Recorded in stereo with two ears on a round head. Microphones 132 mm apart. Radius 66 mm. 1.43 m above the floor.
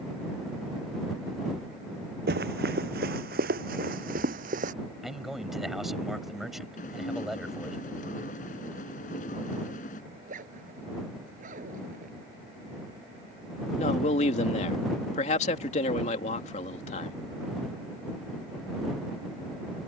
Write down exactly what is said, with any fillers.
I'm going to the house of Mark the Merchant. I have a letter for you. No, we'll leave them there. Perhaps after dinner we might walk for a little time.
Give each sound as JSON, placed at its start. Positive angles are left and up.
{"t": 2.3, "sound": "running footsteps", "side_deg": -70}
{"t": 5.0, "sound": "a man speaking", "side_deg": 0}
{"t": 6.8, "sound": "dishes clattering", "side_deg": 55}
{"t": 10.1, "sound": "a zipper", "side_deg": -55}
{"t": 13.8, "sound": "a man speaking", "side_deg": 45}